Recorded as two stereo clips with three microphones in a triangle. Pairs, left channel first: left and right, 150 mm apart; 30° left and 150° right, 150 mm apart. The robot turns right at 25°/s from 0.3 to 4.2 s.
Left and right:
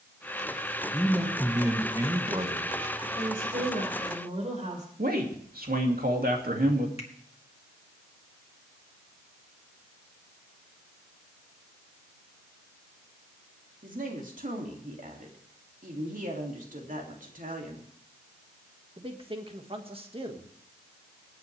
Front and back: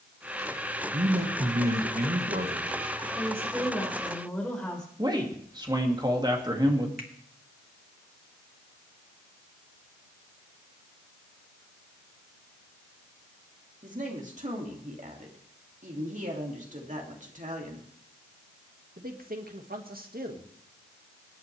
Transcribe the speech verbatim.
You left the room anyway. and stayed outside in the little house. Wait, Swain called after him with His name is Tony, he added. Even he had understood that much Italian. The big thing confronts us still.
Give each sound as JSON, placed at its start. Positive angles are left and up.
{"t": 0.9, "sound": "a man speaking", "azimuth_deg": 175, "distance_m": 1.6}
{"t": 3.1, "sound": "a woman speaking", "azimuth_deg": -80, "distance_m": 5.0}
{"t": 5.0, "sound": "a man speaking", "azimuth_deg": -90, "distance_m": 2.5}
{"t": 7.0, "sound": "a finger snap", "azimuth_deg": 45, "distance_m": 1.9}
{"t": 13.8, "sound": "a woman speaking", "azimuth_deg": -115, "distance_m": 2.5}
{"t": 19.0, "sound": "a man speaking", "azimuth_deg": -140, "distance_m": 1.7}